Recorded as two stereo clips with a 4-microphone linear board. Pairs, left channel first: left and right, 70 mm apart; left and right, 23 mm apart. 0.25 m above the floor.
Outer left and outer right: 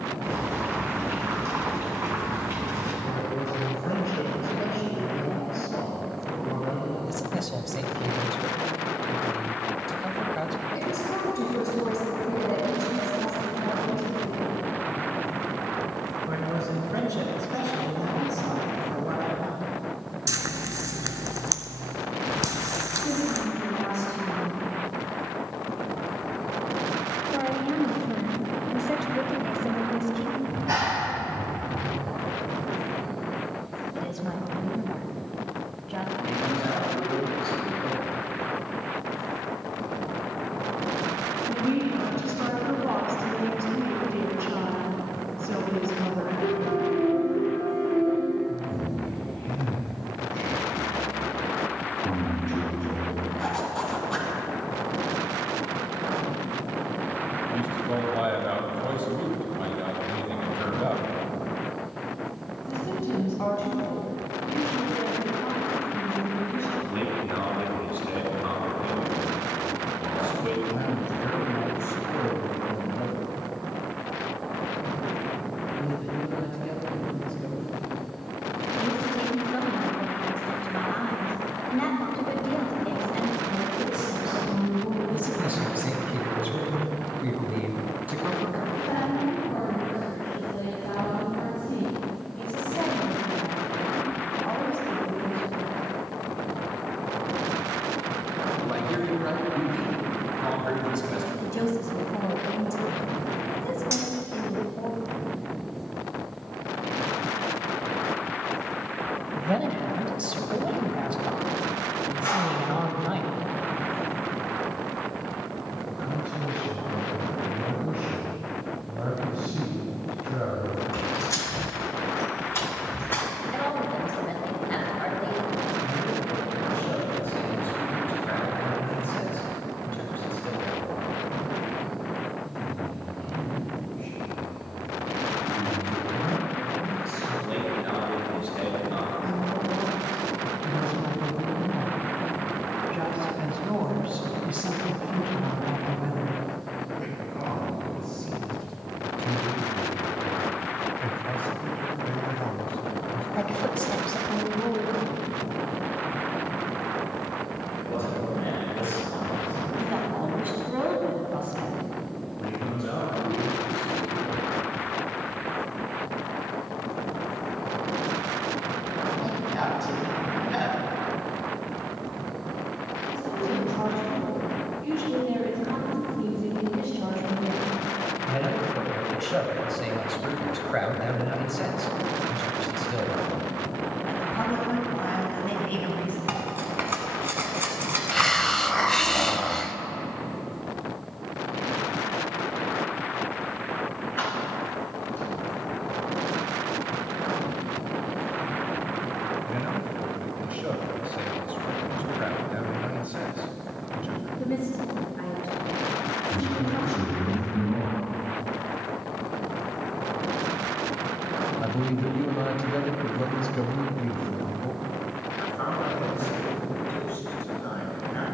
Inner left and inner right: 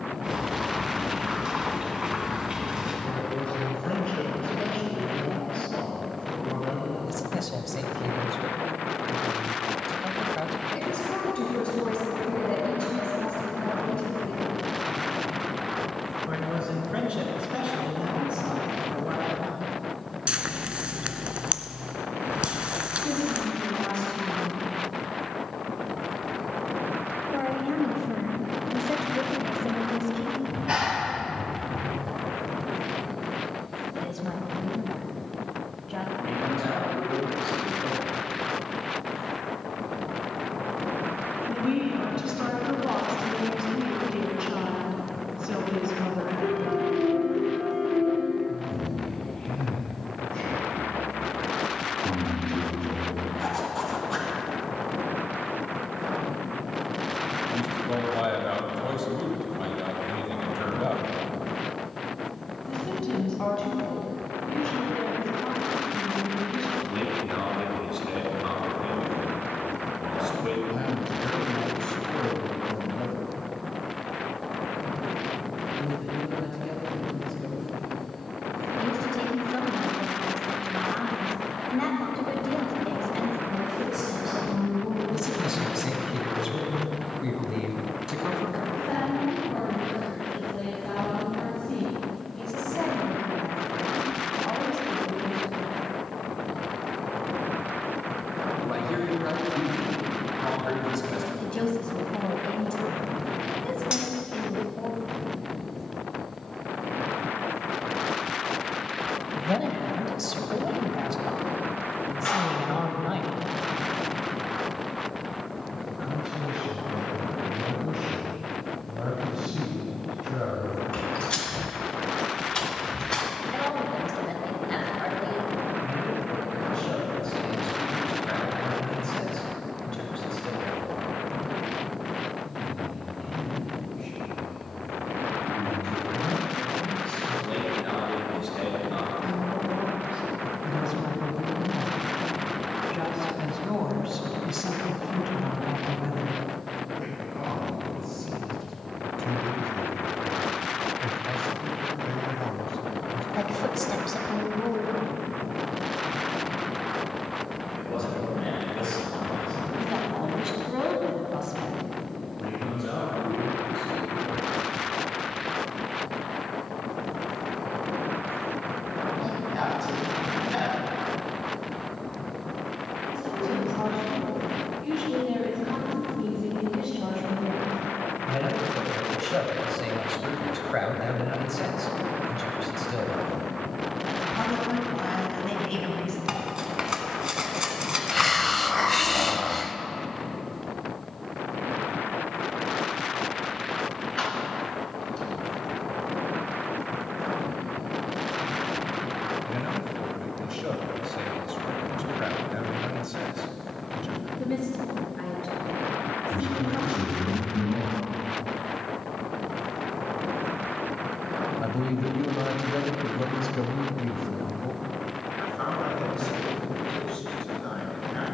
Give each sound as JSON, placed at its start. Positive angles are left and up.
{"t": 0.2, "sound": "boiling", "side_deg": -45, "distance_m": 3.0}
{"t": 3.0, "sound": "a man speaking", "side_deg": 60, "distance_m": 3.0}
{"t": 7.1, "sound": "a man speaking", "side_deg": -5, "distance_m": 1.0}
{"t": 10.7, "sound": "a woman speaking", "side_deg": 60, "distance_m": 4.0}
{"t": 16.3, "sound": "a man speaking", "side_deg": -55, "distance_m": 2.5}
{"t": 20.3, "sound": "frying", "side_deg": -60, "distance_m": 0.5}
{"t": 23.0, "sound": "a woman speaking", "side_deg": 45, "distance_m": 4.5}
{"t": 27.3, "sound": "a woman speaking", "side_deg": -5, "distance_m": 0.9}
{"t": 30.5, "sound": "a clap", "side_deg": -55, "distance_m": 3.5}
{"t": 33.9, "sound": "a woman speaking", "side_deg": -5, "distance_m": 1.3}
{"t": 36.2, "sound": "a man speaking", "side_deg": 5, "distance_m": 5.0}
{"t": 41.4, "sound": "a woman speaking", "side_deg": -40, "distance_m": 2.5}
{"t": 46.4, "sound": "a piano", "side_deg": 60, "distance_m": 4.5}
{"t": 48.5, "sound": "a man speaking", "side_deg": 55, "distance_m": 2.0}
{"t": 53.4, "sound": "a zipper", "side_deg": 10, "distance_m": 2.5}
{"t": 57.5, "sound": "a man speaking", "side_deg": -25, "distance_m": 1.4}
{"t": 62.7, "sound": "a woman speaking", "side_deg": 40, "distance_m": 2.0}
{"t": 66.9, "sound": "a man speaking", "side_deg": -25, "distance_m": 2.0}
{"t": 70.7, "sound": "a man speaking", "side_deg": 40, "distance_m": 1.2}
{"t": 75.6, "sound": "a man speaking", "side_deg": 15, "distance_m": 2.0}
{"t": 78.8, "sound": "a woman speaking", "side_deg": 20, "distance_m": 1.2}
{"t": 83.5, "sound": "a woman speaking", "side_deg": -15, "distance_m": 3.5}
{"t": 85.1, "sound": "a man speaking", "side_deg": -25, "distance_m": 1.8}
{"t": 88.7, "sound": "a woman speaking", "side_deg": 65, "distance_m": 4.0}
{"t": 92.4, "sound": "a woman speaking", "side_deg": 25, "distance_m": 2.0}
{"t": 98.6, "sound": "a man speaking", "side_deg": -15, "distance_m": 3.0}
{"t": 101.4, "sound": "a woman speaking", "side_deg": 45, "distance_m": 1.2}
{"t": 103.9, "sound": "cutlery clinking", "side_deg": -50, "distance_m": 1.3}
{"t": 109.3, "sound": "a man speaking", "side_deg": -20, "distance_m": 0.9}
{"t": 112.2, "sound": "a clap", "side_deg": 55, "distance_m": 3.0}
{"t": 115.9, "sound": "a man speaking", "side_deg": -30, "distance_m": 1.8}
{"t": 120.9, "sound": "footsteps", "side_deg": 55, "distance_m": 3.0}
{"t": 123.5, "sound": "a woman speaking", "side_deg": 20, "distance_m": 1.5}
{"t": 125.8, "sound": "a man speaking", "side_deg": 35, "distance_m": 3.0}
{"t": 132.4, "sound": "a man speaking", "side_deg": 30, "distance_m": 4.5}
{"t": 136.1, "sound": "a man speaking", "side_deg": 50, "distance_m": 4.0}
{"t": 137.4, "sound": "a man speaking", "side_deg": -20, "distance_m": 3.0}
{"t": 139.2, "sound": "a woman speaking", "side_deg": -70, "distance_m": 3.0}
{"t": 140.6, "sound": "a woman speaking", "side_deg": -20, "distance_m": 1.5}
{"t": 147.0, "sound": "a man speaking", "side_deg": 10, "distance_m": 4.0}
{"t": 149.0, "sound": "a man speaking", "side_deg": 25, "distance_m": 1.1}
{"t": 153.4, "sound": "a woman speaking", "side_deg": 20, "distance_m": 1.0}
{"t": 157.7, "sound": "a man speaking", "side_deg": 40, "distance_m": 4.5}
{"t": 159.8, "sound": "a woman speaking", "side_deg": -25, "distance_m": 1.5}
{"t": 162.4, "sound": "a man speaking", "side_deg": 10, "distance_m": 2.5}
{"t": 169.2, "sound": "a man speaking", "side_deg": -5, "distance_m": 1.6}
{"t": 173.1, "sound": "a woman speaking", "side_deg": -35, "distance_m": 2.0}
{"t": 178.3, "sound": "a man speaking", "side_deg": 0, "distance_m": 1.4}
{"t": 184.1, "sound": "a woman speaking", "side_deg": 30, "distance_m": 1.4}
{"t": 186.3, "sound": "cutlery clinking", "side_deg": -35, "distance_m": 1.2}
{"t": 188.1, "sound": "a hiss", "side_deg": 5, "distance_m": 0.6}
{"t": 194.2, "sound": "keys jangling", "side_deg": 35, "distance_m": 2.5}
{"t": 199.5, "sound": "a man speaking", "side_deg": -25, "distance_m": 1.1}
{"t": 204.4, "sound": "a woman speaking", "side_deg": 35, "distance_m": 3.0}
{"t": 206.3, "sound": "a man speaking", "side_deg": -70, "distance_m": 5.0}
{"t": 211.6, "sound": "a man speaking", "side_deg": 15, "distance_m": 0.9}
{"t": 215.4, "sound": "a man speaking", "side_deg": 35, "distance_m": 3.0}